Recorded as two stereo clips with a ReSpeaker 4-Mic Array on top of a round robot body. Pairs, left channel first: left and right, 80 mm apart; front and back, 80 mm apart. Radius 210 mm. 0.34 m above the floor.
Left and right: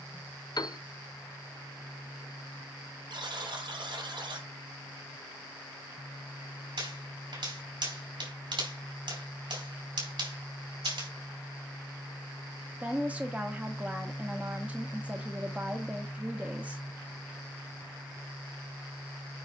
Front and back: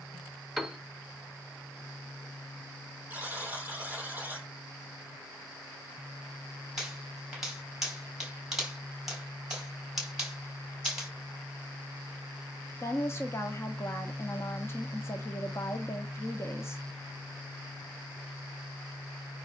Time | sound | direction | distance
0.6 | a piano | 90° left | 1.1 m
3.1 | a buzzer | 110° right | 4.5 m
6.8 | a pop | 95° right | 4.5 m
12.8 | a woman speaking | 30° right | 1.4 m